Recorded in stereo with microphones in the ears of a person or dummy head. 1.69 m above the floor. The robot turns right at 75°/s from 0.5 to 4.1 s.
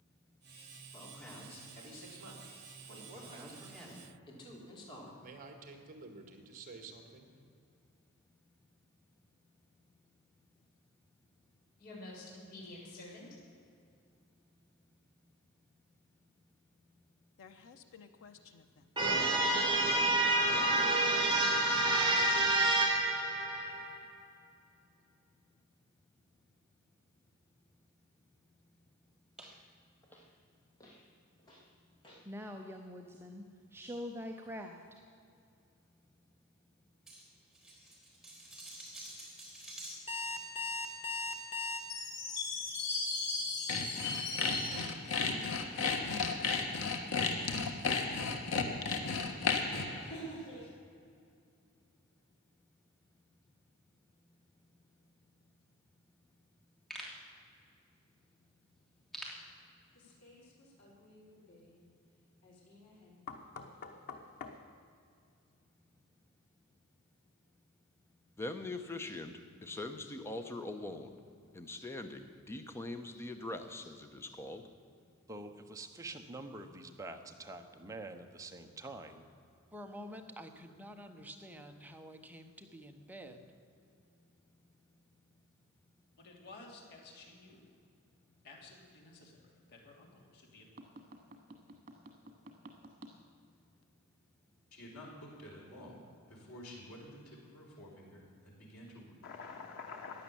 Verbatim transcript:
twelve crowns every six months, twenty-four crowns per annum, in two installments. May I take the liberty to say something? Your most obedient servant. There has been a question of that. Now, young woodsman, show thy craft. Then the officiant ascends the altar alone, and standing declaims the address, as it is called. Though if a sufficient number of these bats attacked a man at the same time... For a moment I could not understand how I came to be in bed. But it was, as she knew, absolutely necessary that her uncle should be informed. She had not looked at it long before she wetted the tip of her forefinger and began to look.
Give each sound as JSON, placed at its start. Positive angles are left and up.
{"t": 0.9, "sound": "a man speaking", "azimuth_deg": 150, "distance_m": 4.0}
{"t": 5.2, "sound": "a man speaking", "side_deg": -45, "distance_m": 1.7}
{"t": 11.8, "sound": "a woman speaking", "side_deg": 50, "distance_m": 7.0}
{"t": 17.4, "sound": "a woman speaking", "side_deg": 65, "distance_m": 1.1}
{"t": 19.0, "sound": "a car horn", "side_deg": -25, "distance_m": 3.5}
{"t": 29.4, "sound": "footsteps", "side_deg": -5, "distance_m": 2.5}
{"t": 32.2, "sound": "a woman speaking", "side_deg": -15, "distance_m": 0.8}
{"t": 37.1, "sound": "cutlery clinking", "side_deg": -5, "distance_m": 4.0}
{"t": 40.1, "sound": "an alarm clock", "side_deg": 25, "distance_m": 1.1}
{"t": 41.9, "sound": "a chime", "side_deg": 50, "distance_m": 5.0}
{"t": 43.7, "sound": "sawing", "side_deg": 75, "distance_m": 1.4}
{"t": 50.0, "sound": "laughter", "side_deg": 35, "distance_m": 4.5}
{"t": 56.9, "sound": "a pop", "side_deg": 0, "distance_m": 3.0}
{"t": 59.9, "sound": "a woman speaking", "side_deg": 85, "distance_m": 5.5}
{"t": 63.3, "sound": "knocking", "side_deg": 50, "distance_m": 1.0}
{"t": 68.4, "sound": "a man speaking", "side_deg": 15, "distance_m": 0.9}
{"t": 75.3, "sound": "a man speaking", "side_deg": -15, "distance_m": 1.1}
{"t": 79.7, "sound": "a woman speaking", "side_deg": -10, "distance_m": 1.2}
{"t": 86.2, "sound": "a man speaking", "side_deg": 55, "distance_m": 3.5}
{"t": 90.8, "sound": "tapping", "side_deg": -30, "distance_m": 1.2}
{"t": 94.7, "sound": "a man speaking", "side_deg": 80, "distance_m": 4.5}
{"t": 99.2, "sound": "chopping", "side_deg": 60, "distance_m": 1.2}